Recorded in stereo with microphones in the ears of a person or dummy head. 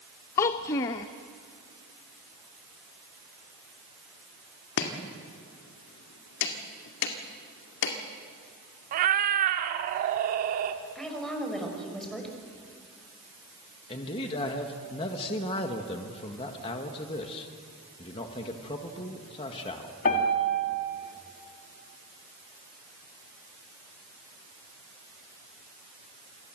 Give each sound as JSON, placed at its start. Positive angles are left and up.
{"t": 0.4, "sound": "a child speaking", "side_deg": 20, "distance_m": 0.6}
{"t": 4.8, "sound": "chopping", "side_deg": 65, "distance_m": 2.0}
{"t": 8.9, "sound": "a cat meowing", "side_deg": -40, "distance_m": 1.2}
{"t": 10.9, "sound": "a woman speaking", "side_deg": 0, "distance_m": 5.5}
{"t": 13.9, "sound": "a man speaking", "side_deg": 30, "distance_m": 1.8}
{"t": 20.1, "sound": "a piano", "side_deg": 45, "distance_m": 3.5}